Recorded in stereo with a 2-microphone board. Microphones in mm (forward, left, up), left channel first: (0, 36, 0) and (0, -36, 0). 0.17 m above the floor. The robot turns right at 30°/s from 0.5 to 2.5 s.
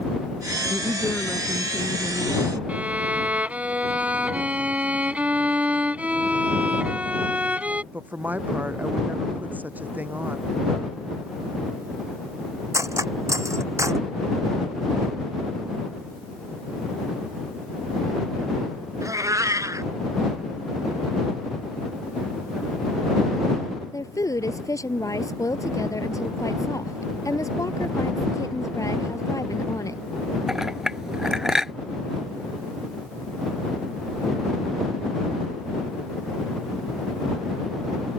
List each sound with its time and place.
0.7 s a woman speaking: 120° left; by 2.6 s 175° left
2.7 s a violin: 20° right (ahead or behind)
7.9 s a woman speaking: 25° right (ahead or behind)
12.7 s cutlery clinking: 45° right (ahead or behind)
19.0 s a cat meowing: 50° right (ahead or behind)
23.9 s a woman speaking: 50° left (ahead or behind)
30.5 s a clink: 10° right (ahead or behind)